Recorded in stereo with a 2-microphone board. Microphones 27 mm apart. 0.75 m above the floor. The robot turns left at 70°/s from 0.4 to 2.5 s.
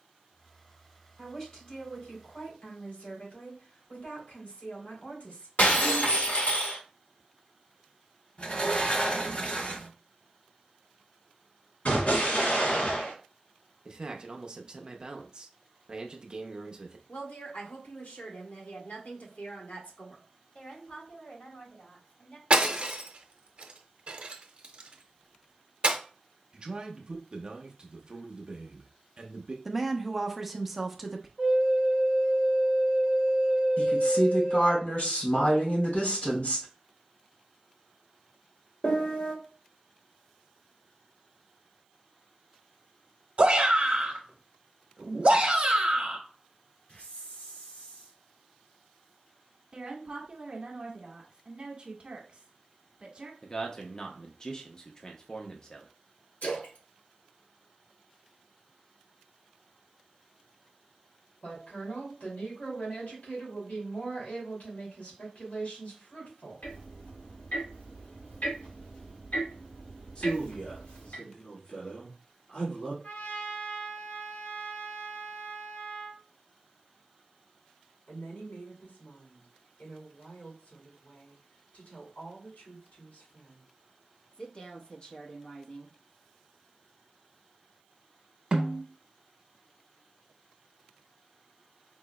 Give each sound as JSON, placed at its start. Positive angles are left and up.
{"t": 1.2, "sound": "a woman speaking", "azimuth_deg": -170, "distance_m": 3.0}
{"t": 5.6, "sound": "breaking glass", "side_deg": 80, "distance_m": 1.4}
{"t": 8.4, "sound": "a sliding door", "side_deg": 45, "distance_m": 1.0}
{"t": 11.8, "sound": "an explosion", "side_deg": 60, "distance_m": 2.5}
{"t": 13.8, "sound": "a man speaking", "side_deg": -30, "distance_m": 0.6}
{"t": 17.1, "sound": "a woman speaking", "side_deg": 75, "distance_m": 1.4}
{"t": 20.6, "sound": "a woman speaking", "side_deg": 55, "distance_m": 1.7}
{"t": 22.5, "sound": "breaking glass", "side_deg": -45, "distance_m": 0.7}
{"t": 26.5, "sound": "a man speaking", "side_deg": -35, "distance_m": 0.6}
{"t": 29.6, "sound": "a woman speaking", "side_deg": -10, "distance_m": 0.5}
{"t": 31.4, "sound": "a flute", "side_deg": -25, "distance_m": 0.8}
{"t": 33.8, "sound": "a woman speaking", "side_deg": 60, "distance_m": 3.0}
{"t": 38.8, "sound": "a piano", "side_deg": 55, "distance_m": 1.0}
{"t": 43.4, "sound": "a shout", "side_deg": -50, "distance_m": 0.9}
{"t": 46.9, "sound": "a hiss", "side_deg": 75, "distance_m": 2.5}
{"t": 49.7, "sound": "a woman speaking", "side_deg": -40, "distance_m": 1.0}
{"t": 53.4, "sound": "a man speaking", "side_deg": 25, "distance_m": 0.6}
{"t": 56.4, "sound": "a splash", "side_deg": 80, "distance_m": 1.7}
{"t": 61.4, "sound": "a woman speaking", "side_deg": 60, "distance_m": 2.5}
{"t": 66.6, "sound": "ticking", "side_deg": 65, "distance_m": 2.0}
{"t": 70.2, "sound": "a man speaking", "side_deg": 45, "distance_m": 1.4}
{"t": 73.0, "sound": "a trumpet", "side_deg": 60, "distance_m": 2.0}
{"t": 78.1, "sound": "a woman speaking", "side_deg": 75, "distance_m": 2.5}
{"t": 84.3, "sound": "a woman speaking", "side_deg": 35, "distance_m": 1.0}
{"t": 88.5, "sound": "a snare drum", "side_deg": -35, "distance_m": 1.0}